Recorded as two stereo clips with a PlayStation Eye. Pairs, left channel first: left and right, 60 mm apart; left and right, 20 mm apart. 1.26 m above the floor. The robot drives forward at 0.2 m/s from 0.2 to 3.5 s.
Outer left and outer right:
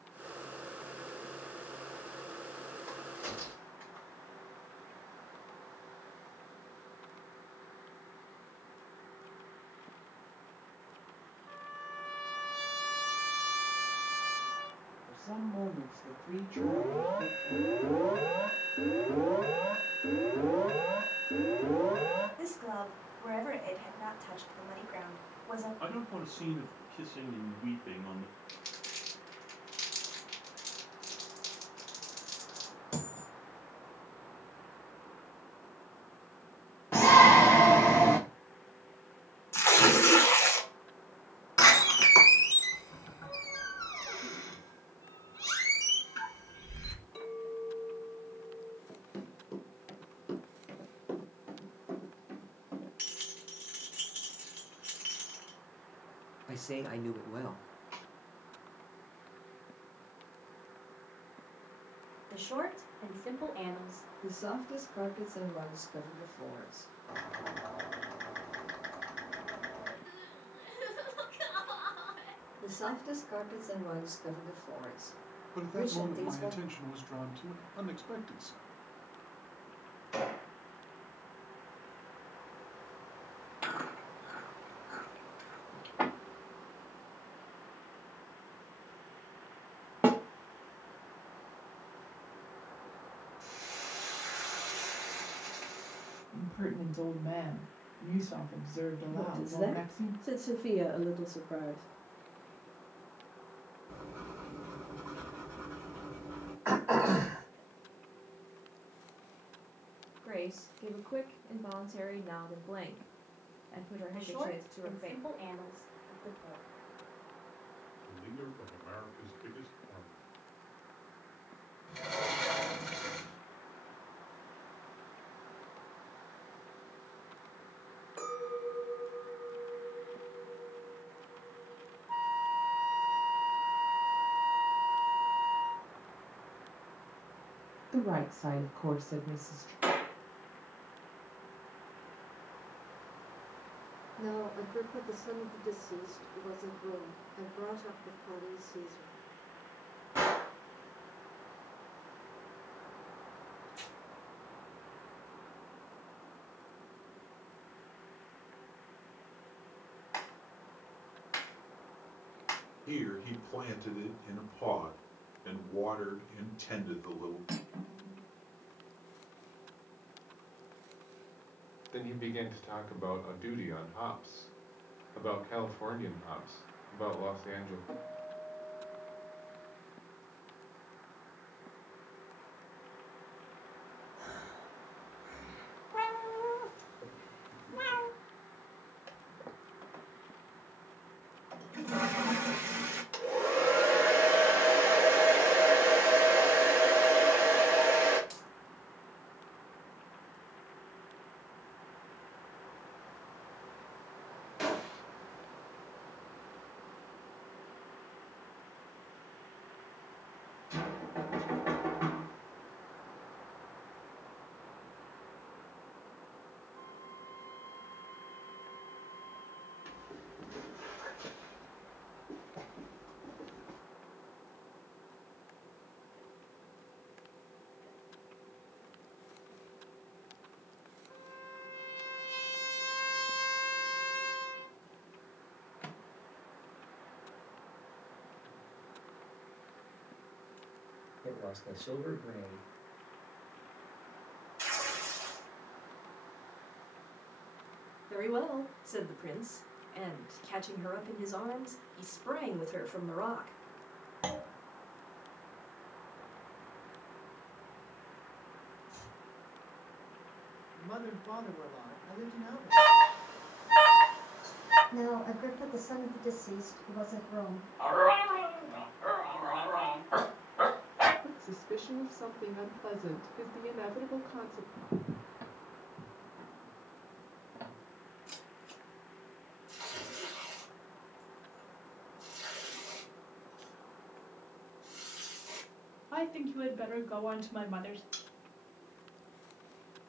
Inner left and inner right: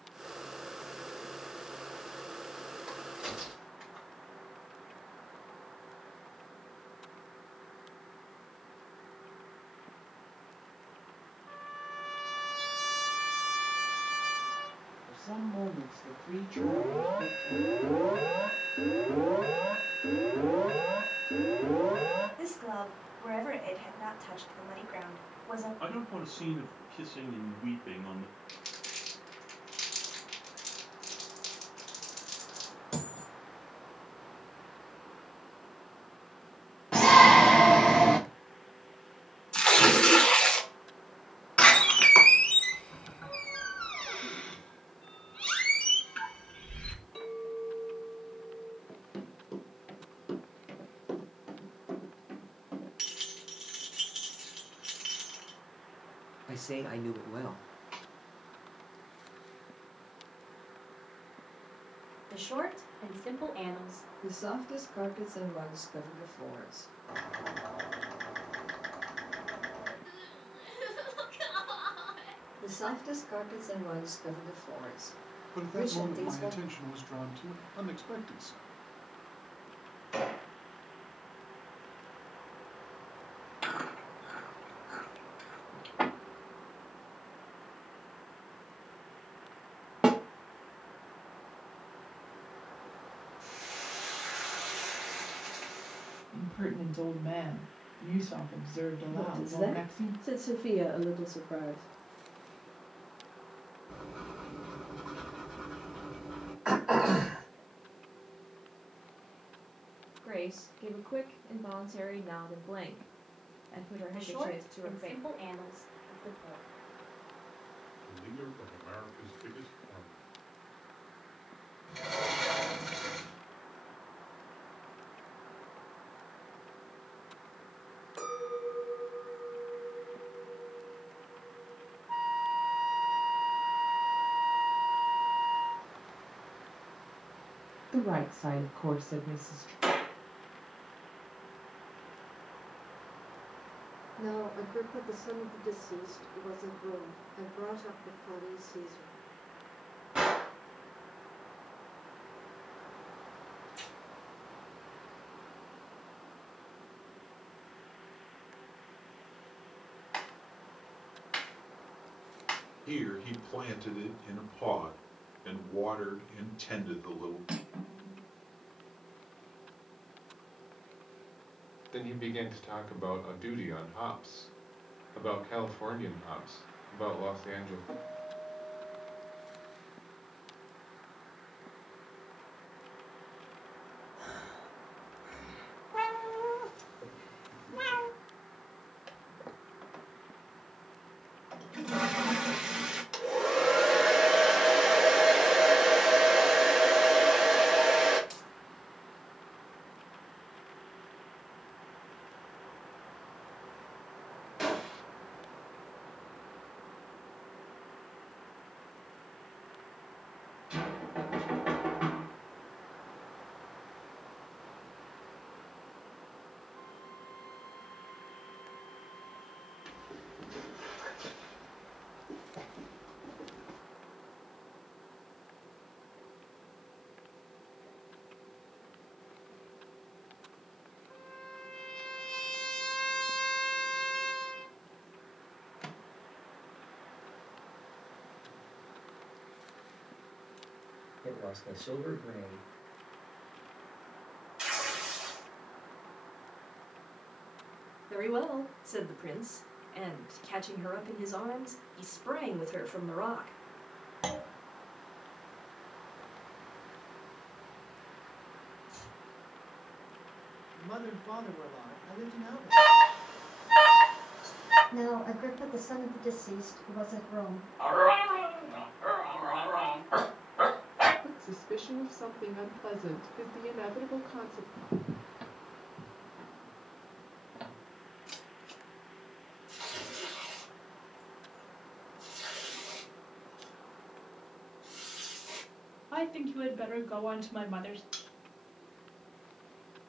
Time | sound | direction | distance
2.9 | a crack | 35° right (ahead or behind) | 1.9 m
11.5 | a trumpet | 20° right (ahead or behind) | 1.3 m
15.1 | a woman speaking | 35° right (ahead or behind) | 1.2 m
16.6 | an alarm | 15° right (ahead or behind) | 1.9 m
22.4 | a woman speaking | 25° right (ahead or behind) | 2.5 m
25.8 | a man speaking | 20° right (ahead or behind) | 1.0 m
28.5 | crumpling | 10° left (ahead or behind) | 1.8 m
32.9 | a dropped coin | 20° left (ahead or behind) | 1.7 m
36.9 | a shout | 35° left (ahead or behind) | 0.7 m
39.5 | tearing paper | 45° left (ahead or behind) | 0.7 m
41.6 | a door slam | 75° left (ahead or behind) | 0.9 m
47.1 | a clink | 5° left (ahead or behind) | 2.5 m
48.9 | running footsteps | 15° left (ahead or behind) | 1.4 m
53.0 | keys jangling | 30° right (ahead or behind) | 1.3 m
56.5 | a man speaking | 5° right (ahead or behind) | 0.6 m
57.9 | a snare drum | 55° right (ahead or behind) | 1.5 m
62.3 | a woman speaking | 35° right (ahead or behind) | 2 m
64.2 | a woman speaking | 55° right (ahead or behind) | 2.5 m
67.1 | typing on a keyboard | 20° right (ahead or behind) | 2.5 m
70.0 | crying | 25° left (ahead or behind) | 1.5 m
72.6 | a woman speaking | 25° right (ahead or behind) | 2.5 m
75.5 | a man speaking | 15° right (ahead or behind) | 0.9 m
80.1 | a gunshot | centre (ahead or behind) | 1.7 m
83.6 | chewing | 20° right (ahead or behind) | 2.5 m
90.0 | a snare drum | 35° right (ahead or behind) | 0.7 m
93.4 | frying | 5° right (ahead or behind) | 2.5 m
96.3 | a woman speaking | 65° left (ahead or behind) | 1.7 m
99.1 | a woman speaking | 5° right (ahead or behind) | 0.6 m
103.9 | writing | 25° right (ahead or behind) | 3 m
106.7 | throat clearing | 40° right (ahead or behind) | 3 m
110.2 | a woman speaking | centre (ahead or behind) | 0.7 m
114.1 | a woman speaking | 30° right (ahead or behind) | 1.7 m
118.1 | a man speaking | 10° left (ahead or behind) | 1.9 m
121.9 | a sliding door | centre (ahead or behind) | 1.1 m
128.2 | a clink | 25° right (ahead or behind) | 2.5 m
132.1 | a flute | 20° right (ahead or behind) | 0.8 m
137.9 | a woman speaking | 70° right (ahead or behind) | 0.9 m
139.8 | a gunshot | 30° right (ahead or behind) | 0.9 m
144.2 | a woman speaking | 20° right (ahead or behind) | 2.5 m
150.2 | a gunshot | 45° right (ahead or behind) | 2.5 m
153.7 | tearing paper | 5° right (ahead or behind) | 2.5 m
160.1 | a clap | 55° left (ahead or behind) | 1.5 m
162.9 | a man speaking | 40° left (ahead or behind) | 1.5 m
167.5 | cutlery clinking | 60° right (ahead or behind) | 0.8 m
171.9 | a man speaking | 30° left (ahead or behind) | 1.3 m
177.9 | a guitar | 10° right (ahead or behind) | 2.5 m
184.2 | a gasp | 35° right (ahead or behind) | 2.5 m
185.9 | a cat meowing | 30° left (ahead or behind) | 0.8 m
189.1 | a toilet flushing | 40° right (ahead or behind) | 0.7 m
193.1 | a hair dryer | 30° right (ahead or behind) | 1.2 m
198.3 | a dropped coin | centre (ahead or behind) | 2 m
204.6 | a gunshot | centre (ahead or behind) | 1.2 m
210.7 | knocking | 55° right (ahead or behind) | 1.2 m
216.8 | a flute | 55° right (ahead or behind) | 1.4 m
219.8 | footsteps | 30° right (ahead or behind) | 1.6 m
231.1 | a trumpet | 35° left (ahead or behind) | 0.9 m
235.8 | a microwave | 25° left (ahead or behind) | 0.5 m
241.2 | a man speaking | 10° right (ahead or behind) | 3 m
244.6 | tearing paper | 45° right (ahead or behind) | 2.5 m
248.1 | a woman speaking | 15° left (ahead or behind) | 1.6 m
254.2 | a clunk | 20° right (ahead or behind) | 0.5 m
258.9 | chopping | 25° right (ahead or behind) | 2.5 m
260.8 | a man speaking | 20° left (ahead or behind) | 1.4 m
262.7 | an alarm | 30° right (ahead or behind) | 2 m
264.9 | a woman speaking | 55° left (ahead or behind) | 1.3 m
267.8 | a dog barking | centre (ahead or behind) | 2.5 m
271.2 | a woman speaking | 45° right (ahead or behind) | 0.6 m
274.8 | a crack | 55° right (ahead or behind) | 0.5 m
278.3 | a camera shutter | 20° right (ahead or behind) | 2.5 m
279.7 | tearing paper | 10° right (ahead or behind) | 1.8 m
286.1 | a woman speaking | 20° right (ahead or behind) | 2.0 m
288.1 | a pop | 40° right (ahead or behind) | 2 m